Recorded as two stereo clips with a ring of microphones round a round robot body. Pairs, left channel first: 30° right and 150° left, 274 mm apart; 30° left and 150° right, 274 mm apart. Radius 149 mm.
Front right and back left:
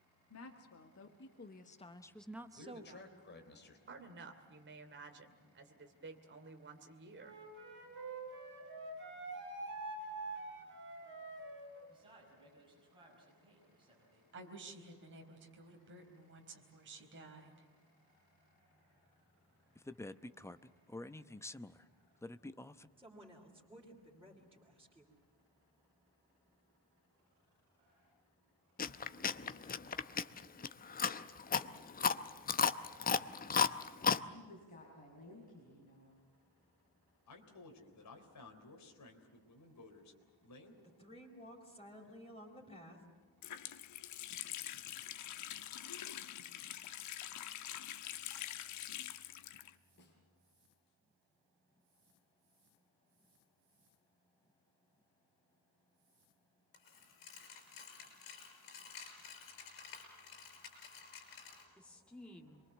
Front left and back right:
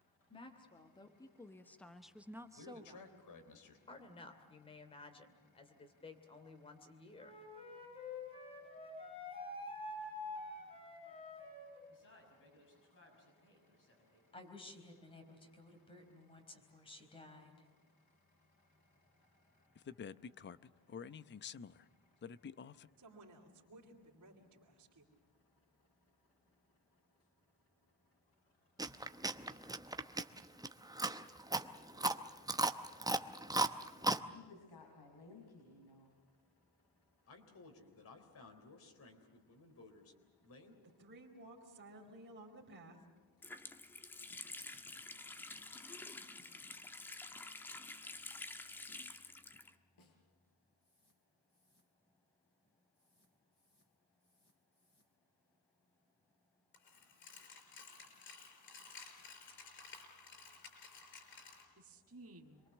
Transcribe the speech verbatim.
Maxwell, though equally astonished, was not so the track, cried Mister Hard enough, you may imagine, as it is baked only once a year. Besides, the regular subscribers have paid for seven days. I wish she had been able to go to Burton once before she died. If the bed be carpet or anything similar, let it be often. Someone else would have been ready to ask you. I told you that I found your strength with women voters laying. The three walked silently along the path. Esteem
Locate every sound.
0.3 s a woman speaking: 40° right, 1.9 m; by 3.1 s 155° left, 1.2 m
2.6 s a man speaking: 20° left, 3.5 m
3.9 s a woman speaking: 100° left, 2.5 m
7.2 s a flute: 100° left, 8 m
11.9 s a man speaking: 75° left, 6.5 m
14.3 s a woman speaking: 100° left, 4 m
19.8 s a man speaking: 45° left, 0.7 m
23.0 s a woman speaking: 130° right, 3.5 m
28.8 s chewing: 75° right, 0.8 m
34.3 s a woman speaking: 30° left, 5 m
37.3 s a man speaking: 10° right, 4 m
40.8 s a woman speaking: 100° right, 3 m
43.4 s a running tap: 55° right, 0.9 m
50.0 s a snare drum: 25° left, 5.5 m
56.7 s a dropped coin: 20° right, 5 m
61.8 s a woman speaking: 115° right, 1.6 m